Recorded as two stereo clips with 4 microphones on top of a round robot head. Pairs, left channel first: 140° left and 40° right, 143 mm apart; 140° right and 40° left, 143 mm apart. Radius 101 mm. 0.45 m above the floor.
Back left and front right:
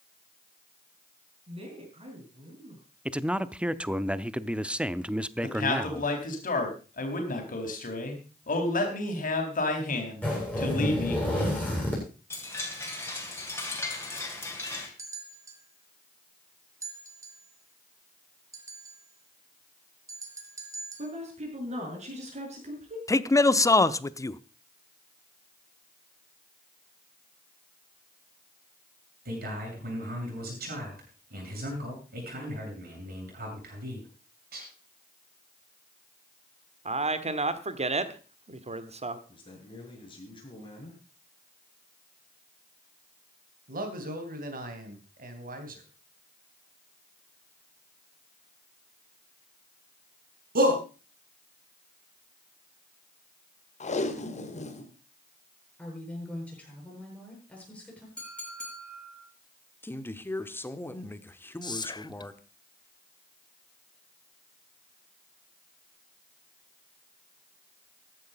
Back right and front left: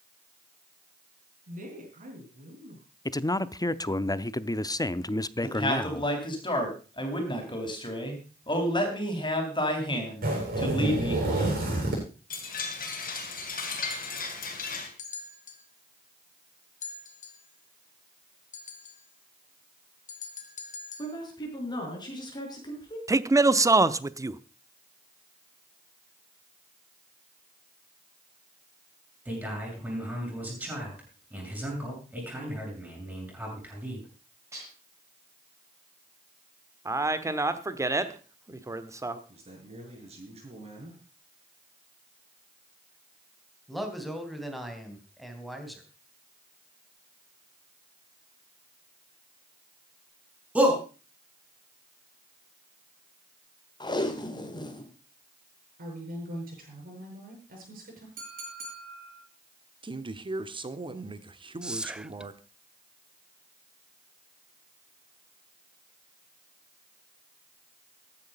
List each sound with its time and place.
1.5 s a woman speaking: 10° left, 5.5 m
3.0 s a man speaking: 115° right, 0.7 m
5.4 s a man speaking: 160° left, 4 m
10.2 s a zipper: 60° left, 9 m
12.3 s a chime: 145° right, 3.5 m
15.0 s a bell: 110° right, 2.5 m
21.0 s a woman speaking: 80° right, 6 m
23.1 s a man speaking: 90° left, 0.8 m
29.2 s a man speaking: 40° right, 9 m
34.5 s dishes clattering: 35° right, 8.5 m
36.9 s a man speaking: 25° right, 1.6 m
39.3 s a man speaking: 85° left, 6.5 m
43.7 s a man speaking: 50° right, 3 m
50.5 s a shout: 40° right, 5 m
53.8 s tape being pulled: 165° left, 2 m
55.8 s a woman speaking: 60° left, 9 m
58.2 s a clink: 60° left, 8.5 m
59.8 s a man speaking: 75° left, 1.5 m
61.6 s whispering: 120° left, 0.8 m